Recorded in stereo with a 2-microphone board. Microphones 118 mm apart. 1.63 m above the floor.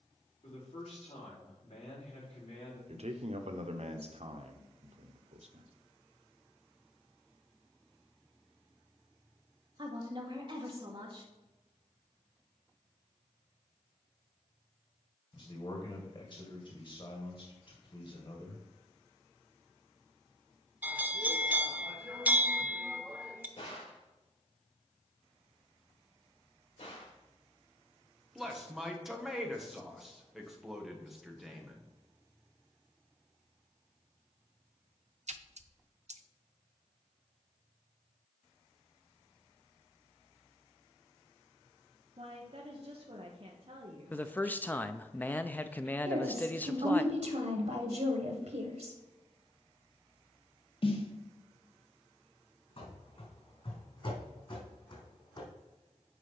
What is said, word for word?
For the first time, man had commanded... You're taking up another man's time. I want to know her ever so much. Is the organ of Exeter to be silenced to please another? Bless my tomato sauce, exploded Mister Damon. Why, that is just what I can't tell you. For the first time, man had command of a steady supply. Can only be tried by a jury of peers.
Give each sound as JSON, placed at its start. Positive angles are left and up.
{"t": 0.4, "sound": "a man speaking", "side_deg": 70, "distance_m": 4.5}
{"t": 2.9, "sound": "a man speaking", "side_deg": -65, "distance_m": 1.0}
{"t": 9.8, "sound": "a woman speaking", "side_deg": -40, "distance_m": 2.0}
{"t": 15.3, "sound": "a man speaking", "side_deg": 45, "distance_m": 1.9}
{"t": 20.8, "sound": "a bell", "side_deg": -15, "distance_m": 0.9}
{"t": 23.6, "sound": "a gunshot", "side_deg": 65, "distance_m": 4.0}
{"t": 28.4, "sound": "a man speaking", "side_deg": 0, "distance_m": 1.7}
{"t": 35.3, "sound": "a splash", "side_deg": -75, "distance_m": 0.6}
{"t": 42.2, "sound": "a woman speaking", "side_deg": -55, "distance_m": 1.2}
{"t": 44.1, "sound": "a man speaking", "side_deg": 15, "distance_m": 0.5}
{"t": 46.0, "sound": "a woman speaking", "side_deg": -75, "distance_m": 1.5}
{"t": 50.8, "sound": "a snare drum", "side_deg": 50, "distance_m": 1.0}
{"t": 52.8, "sound": "running footsteps", "side_deg": 55, "distance_m": 4.5}